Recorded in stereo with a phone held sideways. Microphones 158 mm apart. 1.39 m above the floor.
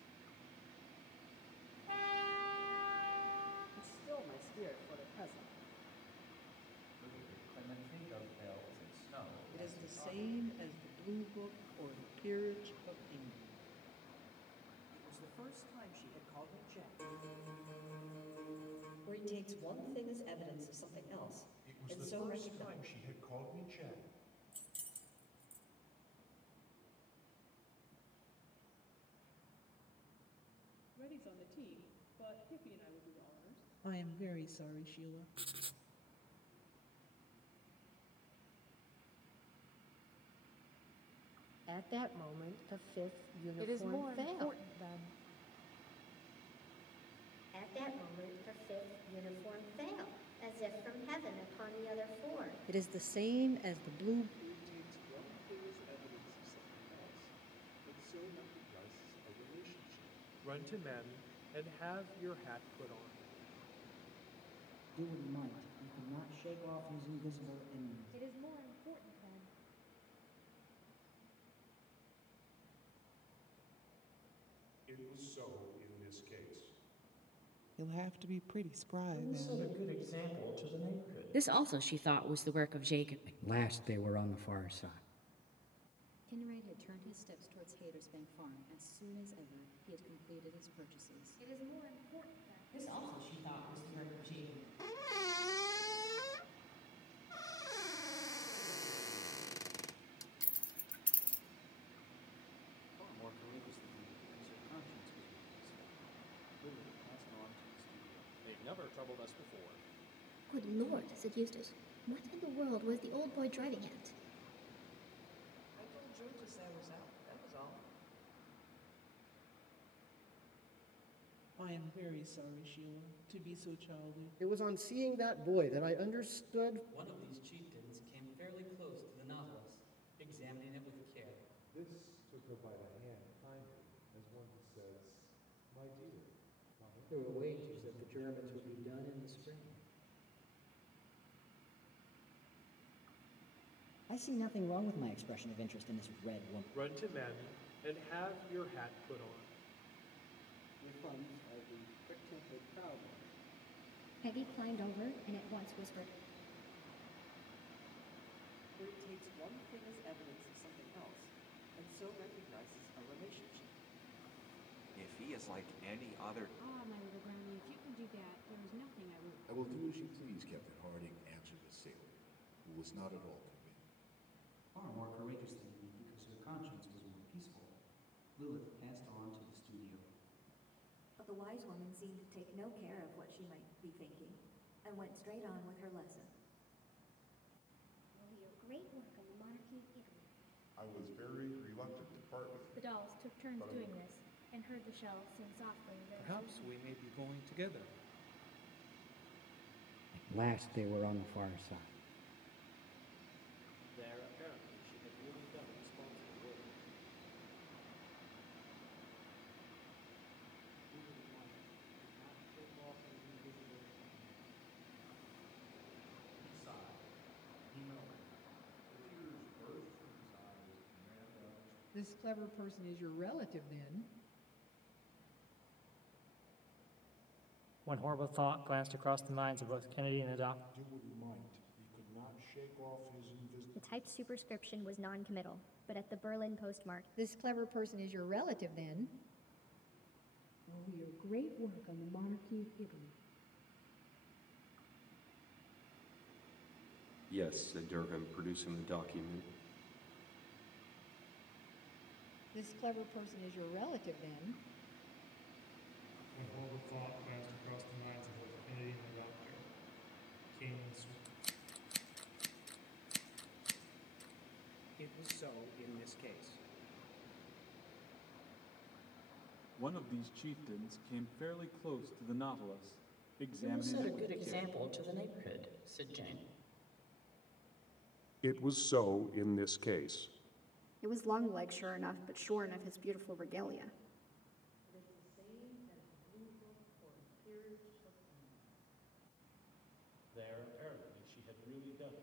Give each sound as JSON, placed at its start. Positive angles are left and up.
{"t": 1.9, "sound": "a trumpet", "side_deg": -40, "distance_m": 8.0}
{"t": 3.8, "sound": "a man speaking", "side_deg": 15, "distance_m": 1.9}
{"t": 7.0, "sound": "a man speaking", "side_deg": -20, "distance_m": 9.0}
{"t": 9.5, "sound": "a woman speaking", "side_deg": -50, "distance_m": 2.0}
{"t": 14.9, "sound": "a man speaking", "side_deg": -20, "distance_m": 3.0}
{"t": 17.0, "sound": "a guitar", "side_deg": 10, "distance_m": 5.5}
{"t": 19.1, "sound": "a man speaking", "side_deg": 45, "distance_m": 5.5}
{"t": 21.6, "sound": "a man speaking", "side_deg": 5, "distance_m": 8.5}
{"t": 24.5, "sound": "keys jangling", "side_deg": -35, "distance_m": 1.9}
{"t": 31.0, "sound": "a woman speaking", "side_deg": 55, "distance_m": 4.0}
{"t": 33.8, "sound": "a woman speaking", "side_deg": 70, "distance_m": 1.3}
{"t": 35.4, "sound": "writing", "side_deg": -35, "distance_m": 0.6}
{"t": 41.7, "sound": "a woman speaking", "side_deg": -30, "distance_m": 1.4}
{"t": 43.6, "sound": "a woman speaking", "side_deg": -25, "distance_m": 1.1}
{"t": 47.5, "sound": "a woman speaking", "side_deg": 0, "distance_m": 6.0}
{"t": 52.7, "sound": "a woman speaking", "side_deg": -65, "distance_m": 0.7}
{"t": 54.4, "sound": "a man speaking", "side_deg": -75, "distance_m": 4.5}
{"t": 60.4, "sound": "a woman speaking", "side_deg": -10, "distance_m": 1.4}
{"t": 65.0, "sound": "a man speaking", "side_deg": -45, "distance_m": 2.5}
{"t": 68.1, "sound": "a woman speaking", "side_deg": -55, "distance_m": 1.5}
{"t": 74.9, "sound": "a man speaking", "side_deg": -60, "distance_m": 8.0}
{"t": 77.8, "sound": "a woman speaking", "side_deg": -45, "distance_m": 0.7}
{"t": 79.1, "sound": "a woman speaking", "side_deg": 20, "distance_m": 7.5}
{"t": 81.3, "sound": "a woman speaking", "side_deg": -75, "distance_m": 1.0}
{"t": 83.3, "sound": "a man speaking", "side_deg": 80, "distance_m": 0.8}
{"t": 86.3, "sound": "a woman speaking", "side_deg": -60, "distance_m": 2.5}
{"t": 91.4, "sound": "a woman speaking", "side_deg": -80, "distance_m": 5.0}
{"t": 92.7, "sound": "a woman speaking", "side_deg": 50, "distance_m": 9.5}
{"t": 94.8, "sound": "a squeak", "side_deg": 20, "distance_m": 0.6}
{"t": 100.4, "sound": "keys jangling", "side_deg": 10, "distance_m": 0.6}
{"t": 103.0, "sound": "a man speaking", "side_deg": 30, "distance_m": 3.5}
{"t": 108.4, "sound": "a man speaking", "side_deg": -25, "distance_m": 1.7}
{"t": 110.5, "sound": "a woman speaking", "side_deg": -85, "distance_m": 1.6}
{"t": 115.8, "sound": "a woman speaking", "side_deg": -25, "distance_m": 6.0}
{"t": 121.6, "sound": "a woman speaking", "side_deg": -55, "distance_m": 3.0}
{"t": 124.4, "sound": "a man speaking", "side_deg": -65, "distance_m": 1.3}
{"t": 126.9, "sound": "a man speaking", "side_deg": -65, "distance_m": 7.0}
{"t": 131.7, "sound": "a man speaking", "side_deg": -50, "distance_m": 4.5}
{"t": 137.1, "sound": "a man speaking", "side_deg": -70, "distance_m": 4.5}
{"t": 144.1, "sound": "a man speaking", "side_deg": 40, "distance_m": 1.4}
{"t": 146.7, "sound": "a woman speaking", "side_deg": 10, "distance_m": 3.5}
{"t": 150.8, "sound": "a man speaking", "side_deg": 40, "distance_m": 4.0}
{"t": 154.2, "sound": "a woman speaking", "side_deg": 60, "distance_m": 2.5}
{"t": 158.8, "sound": "a man speaking", "side_deg": -10, "distance_m": 3.5}
{"t": 165.0, "sound": "a man speaking", "side_deg": 5, "distance_m": 3.0}
{"t": 166.6, "sound": "a woman speaking", "side_deg": -50, "distance_m": 1.7}
{"t": 169.5, "sound": "a man speaking", "side_deg": -65, "distance_m": 4.5}
{"t": 174.8, "sound": "a man speaking", "side_deg": -40, "distance_m": 10.0}
{"t": 181.2, "sound": "a woman speaking", "side_deg": -10, "distance_m": 4.0}
{"t": 188.1, "sound": "a woman speaking", "side_deg": -55, "distance_m": 3.0}
{"t": 190.8, "sound": "a man speaking", "side_deg": 20, "distance_m": 6.5}
{"t": 192.8, "sound": "a woman speaking", "side_deg": -70, "distance_m": 2.5}
{"t": 196.2, "sound": "a man speaking", "side_deg": -75, "distance_m": 1.5}
{"t": 200.1, "sound": "a man speaking", "side_deg": -60, "distance_m": 0.8}
{"t": 203.9, "sound": "a man speaking", "side_deg": -10, "distance_m": 3.5}
{"t": 210.9, "sound": "a man speaking", "side_deg": -15, "distance_m": 4.5}
{"t": 216.4, "sound": "a man speaking", "side_deg": -5, "distance_m": 9.0}
{"t": 221.9, "sound": "a woman speaking", "side_deg": 85, "distance_m": 1.3}
{"t": 227.9, "sound": "a man speaking", "side_deg": -30, "distance_m": 1.3}
{"t": 230.7, "sound": "a man speaking", "side_deg": -50, "distance_m": 5.5}
{"t": 233.8, "sound": "a woman speaking", "side_deg": 10, "distance_m": 0.7}
{"t": 237.2, "sound": "a woman speaking", "side_deg": -60, "distance_m": 1.3}
{"t": 240.7, "sound": "a woman speaking", "side_deg": 80, "distance_m": 1.8}
{"t": 247.3, "sound": "a man speaking", "side_deg": -10, "distance_m": 2.5}
{"t": 252.5, "sound": "a woman speaking", "side_deg": 50, "distance_m": 1.3}
{"t": 256.3, "sound": "a man speaking", "side_deg": 70, "distance_m": 4.0}
{"t": 261.2, "sound": "scissors", "side_deg": 5, "distance_m": 0.7}
{"t": 265.0, "sound": "a man speaking", "side_deg": 80, "distance_m": 1.5}
{"t": 269.8, "sound": "a man speaking", "side_deg": 15, "distance_m": 1.5}
{"t": 273.6, "sound": "a woman speaking", "side_deg": -85, "distance_m": 4.0}
{"t": 278.4, "sound": "a man speaking", "side_deg": 25, "distance_m": 1.0}
{"t": 281.0, "sound": "a woman speaking", "side_deg": -15, "distance_m": 2.0}
{"t": 284.9, "sound": "a woman speaking", "side_deg": 5, "distance_m": 6.0}
{"t": 290.3, "sound": "a man speaking", "side_deg": -30, "distance_m": 6.5}